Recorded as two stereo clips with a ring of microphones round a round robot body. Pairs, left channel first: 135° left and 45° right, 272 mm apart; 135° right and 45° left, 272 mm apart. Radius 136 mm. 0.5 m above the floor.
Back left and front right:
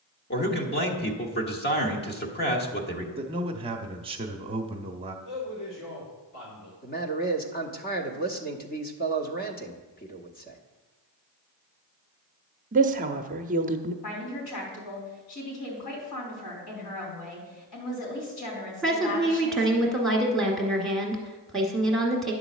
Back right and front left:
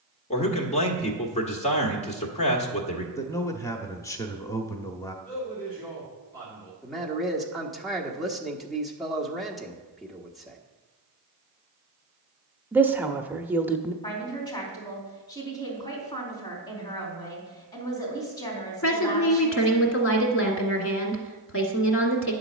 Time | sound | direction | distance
0.3 | a man speaking | 170° left | 1.4 m
3.1 | a man speaking | 75° right | 0.8 m
5.2 | a man speaking | 145° left | 2 m
6.8 | a man speaking | 135° left | 1.0 m
12.7 | a woman speaking | 30° right | 0.7 m
14.0 | a woman speaking | 150° left | 4 m
18.8 | a woman speaking | 135° right | 1.6 m